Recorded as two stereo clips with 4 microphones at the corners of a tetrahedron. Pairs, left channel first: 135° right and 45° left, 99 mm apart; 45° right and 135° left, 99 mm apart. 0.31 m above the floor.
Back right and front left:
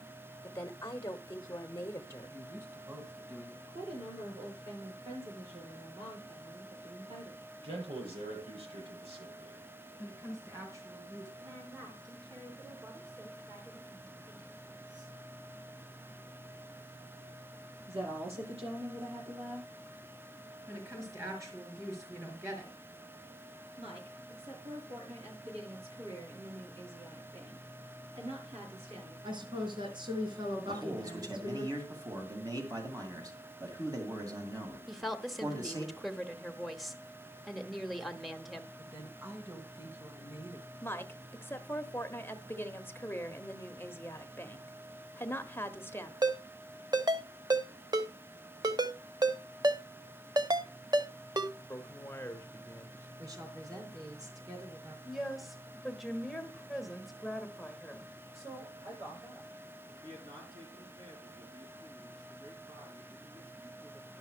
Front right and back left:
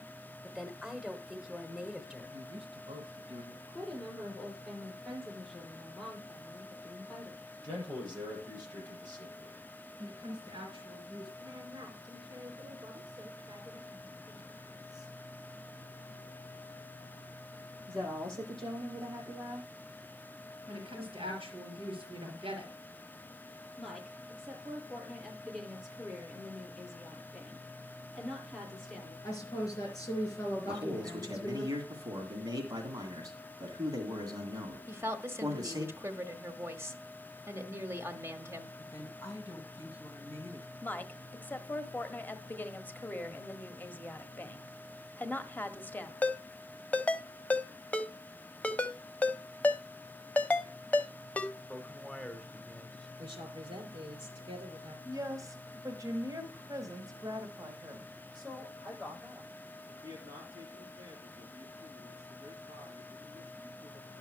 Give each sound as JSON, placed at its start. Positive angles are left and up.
{"t": 0.4, "sound": "a woman speaking", "azimuth_deg": -135, "distance_m": 1.1}
{"t": 2.3, "sound": "a man speaking", "azimuth_deg": 110, "distance_m": 2.5}
{"t": 3.7, "sound": "a woman speaking", "azimuth_deg": 40, "distance_m": 7.0}
{"t": 7.6, "sound": "a man speaking", "azimuth_deg": 30, "distance_m": 9.5}
{"t": 10.0, "sound": "a woman speaking", "azimuth_deg": 100, "distance_m": 3.5}
{"t": 11.4, "sound": "a woman speaking", "azimuth_deg": 90, "distance_m": 4.0}
{"t": 17.9, "sound": "a woman speaking", "azimuth_deg": 40, "distance_m": 8.5}
{"t": 20.7, "sound": "a woman speaking", "azimuth_deg": 105, "distance_m": 4.5}
{"t": 23.8, "sound": "a woman speaking", "azimuth_deg": 45, "distance_m": 6.5}
{"t": 29.2, "sound": "a woman speaking", "azimuth_deg": 10, "distance_m": 6.0}
{"t": 30.6, "sound": "a man speaking", "azimuth_deg": 90, "distance_m": 2.0}
{"t": 34.9, "sound": "a woman speaking", "azimuth_deg": 135, "distance_m": 1.2}
{"t": 38.8, "sound": "a woman speaking", "azimuth_deg": -5, "distance_m": 1.9}
{"t": 40.8, "sound": "a woman speaking", "azimuth_deg": -95, "distance_m": 0.9}
{"t": 46.2, "sound": "a ringtone", "azimuth_deg": 25, "distance_m": 0.7}
{"t": 51.7, "sound": "a man speaking", "azimuth_deg": -110, "distance_m": 1.2}
{"t": 53.2, "sound": "a woman speaking", "azimuth_deg": 95, "distance_m": 4.0}
{"t": 55.0, "sound": "a woman speaking", "azimuth_deg": 135, "distance_m": 1.4}
{"t": 58.3, "sound": "a man speaking", "azimuth_deg": 35, "distance_m": 10.0}
{"t": 60.0, "sound": "a man speaking", "azimuth_deg": 75, "distance_m": 4.5}